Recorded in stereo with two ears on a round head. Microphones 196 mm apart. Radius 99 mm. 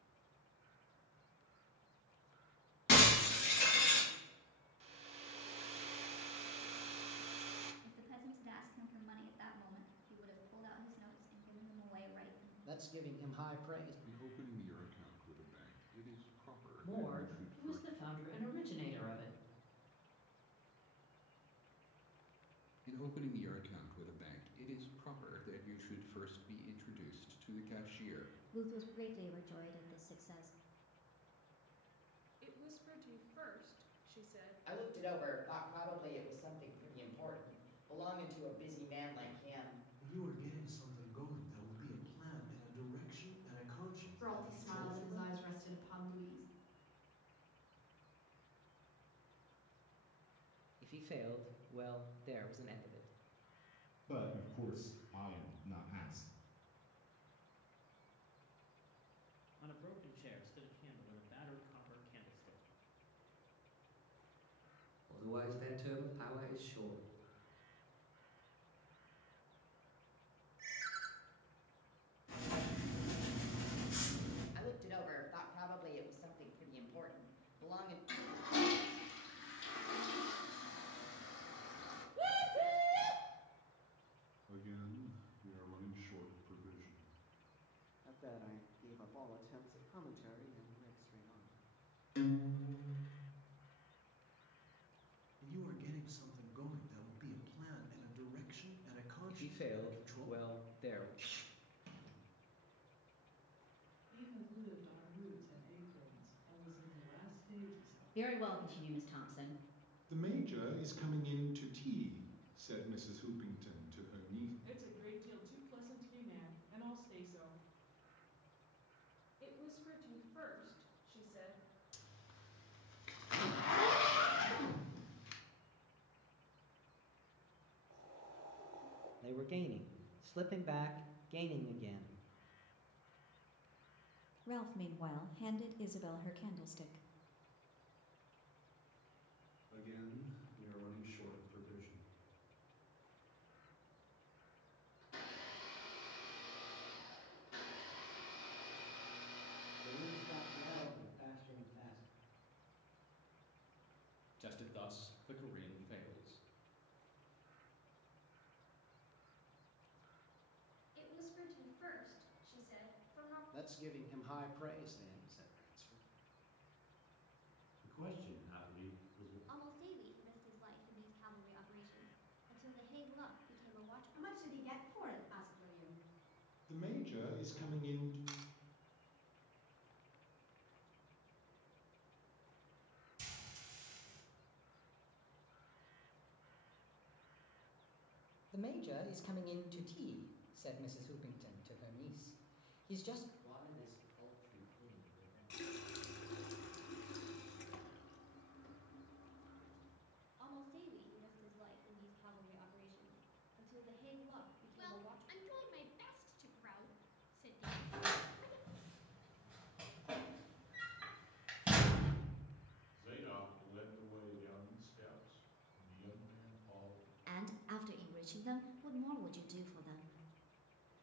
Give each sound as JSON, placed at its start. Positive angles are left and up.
{"t": 2.9, "sound": "breaking glass", "side_deg": 50, "distance_m": 3.0}
{"t": 4.8, "sound": "a hair dryer", "side_deg": -30, "distance_m": 0.6}
{"t": 7.8, "sound": "a woman speaking", "side_deg": -45, "distance_m": 1.4}
{"t": 12.7, "sound": "a man speaking", "side_deg": -20, "distance_m": 0.8}
{"t": 14.1, "sound": "a man speaking", "side_deg": -10, "distance_m": 0.6}
{"t": 16.8, "sound": "a woman speaking", "side_deg": 30, "distance_m": 1.9}
{"t": 22.9, "sound": "a man speaking", "side_deg": 30, "distance_m": 0.8}
{"t": 28.5, "sound": "a woman speaking", "side_deg": 15, "distance_m": 0.5}
{"t": 32.4, "sound": "a woman speaking", "side_deg": -40, "distance_m": 1.0}
{"t": 34.7, "sound": "a woman speaking", "side_deg": 35, "distance_m": 2.5}
{"t": 40.0, "sound": "a man speaking", "side_deg": 20, "distance_m": 2.5}
{"t": 44.2, "sound": "a woman speaking", "side_deg": 80, "distance_m": 3.0}
{"t": 50.8, "sound": "a man speaking", "side_deg": -35, "distance_m": 0.5}
{"t": 54.1, "sound": "a man speaking", "side_deg": 35, "distance_m": 0.9}
{"t": 59.6, "sound": "a man speaking", "side_deg": 40, "distance_m": 0.7}
{"t": 65.1, "sound": "a man speaking", "side_deg": -70, "distance_m": 1.6}
{"t": 70.6, "sound": "a ringtone", "side_deg": -65, "distance_m": 1.0}
{"t": 72.3, "sound": "writing", "side_deg": 60, "distance_m": 1.7}
{"t": 74.5, "sound": "a woman speaking", "side_deg": 45, "distance_m": 1.3}
{"t": 78.1, "sound": "a toilet flushing", "side_deg": 60, "distance_m": 1.0}
{"t": 82.2, "sound": "a scream", "side_deg": -25, "distance_m": 0.6}
{"t": 84.5, "sound": "a man speaking", "side_deg": -25, "distance_m": 0.8}
{"t": 88.0, "sound": "a man speaking", "side_deg": 10, "distance_m": 0.6}
{"t": 92.2, "sound": "a guitar", "side_deg": 45, "distance_m": 1.3}
{"t": 95.4, "sound": "a man speaking", "side_deg": -50, "distance_m": 1.1}
{"t": 99.3, "sound": "a man speaking", "side_deg": 45, "distance_m": 0.5}
{"t": 101.2, "sound": "a squeak", "side_deg": -50, "distance_m": 0.9}
{"t": 104.1, "sound": "a woman speaking", "side_deg": -40, "distance_m": 2.5}
{"t": 108.2, "sound": "a woman speaking", "side_deg": 30, "distance_m": 0.8}
{"t": 110.1, "sound": "a man speaking", "side_deg": -65, "distance_m": 1.4}
{"t": 114.6, "sound": "a woman speaking", "side_deg": -25, "distance_m": 1.3}
{"t": 119.4, "sound": "a woman speaking", "side_deg": 10, "distance_m": 1.4}
{"t": 121.9, "sound": "a zipper", "side_deg": 55, "distance_m": 0.8}
{"t": 127.9, "sound": "boiling", "side_deg": -70, "distance_m": 1.6}
{"t": 129.2, "sound": "a man speaking", "side_deg": -30, "distance_m": 0.6}
{"t": 134.5, "sound": "a woman speaking", "side_deg": 25, "distance_m": 0.5}
{"t": 139.7, "sound": "a man speaking", "side_deg": 45, "distance_m": 3.0}
{"t": 145.0, "sound": "a blender", "side_deg": 65, "distance_m": 2.5}
{"t": 149.8, "sound": "a man speaking", "side_deg": 70, "distance_m": 2.5}
{"t": 154.4, "sound": "a man speaking", "side_deg": 30, "distance_m": 0.9}
{"t": 160.9, "sound": "a woman speaking", "side_deg": 60, "distance_m": 3.0}
{"t": 163.5, "sound": "a man speaking", "side_deg": 5, "distance_m": 0.7}
{"t": 167.8, "sound": "a man speaking", "side_deg": 70, "distance_m": 3.0}
{"t": 169.5, "sound": "a woman speaking", "side_deg": -55, "distance_m": 1.0}
{"t": 174.1, "sound": "a woman speaking", "side_deg": 70, "distance_m": 1.9}
{"t": 176.7, "sound": "a man speaking", "side_deg": 35, "distance_m": 1.8}
{"t": 178.3, "sound": "a camera shutter", "side_deg": -15, "distance_m": 0.5}
{"t": 183.2, "sound": "frying", "side_deg": -40, "distance_m": 1.3}
{"t": 188.5, "sound": "a man speaking", "side_deg": 20, "distance_m": 0.8}
{"t": 193.4, "sound": "a man speaking", "side_deg": 60, "distance_m": 3.0}
{"t": 195.5, "sound": "a running tap", "side_deg": 50, "distance_m": 0.6}
{"t": 200.4, "sound": "a woman speaking", "side_deg": -30, "distance_m": 1.1}
{"t": 204.8, "sound": "a woman speaking", "side_deg": 50, "distance_m": 1.0}
{"t": 207.6, "sound": "a dog barking", "side_deg": -5, "distance_m": 1.8}
{"t": 213.0, "sound": "a man speaking", "side_deg": 40, "distance_m": 3.5}
{"t": 217.3, "sound": "a woman speaking", "side_deg": -40, "distance_m": 0.6}